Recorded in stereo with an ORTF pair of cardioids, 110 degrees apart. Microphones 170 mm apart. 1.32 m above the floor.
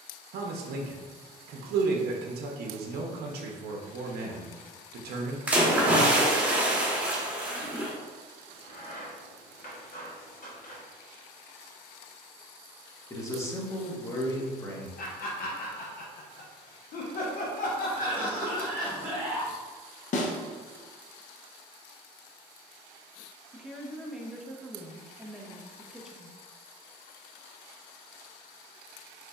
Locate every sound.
0.3 s a man speaking: 70° right, 0.7 m
5.5 s a splash: 10° right, 1.2 m
8.5 s a crack: 55° left, 1.5 m
13.1 s a man speaking: 15° left, 1.0 m
15.0 s laughter: 60° left, 0.7 m
17.9 s a cough: 10° right, 1.8 m
20.1 s a snare drum: 45° left, 0.8 m
23.5 s a woman speaking: 5° right, 0.6 m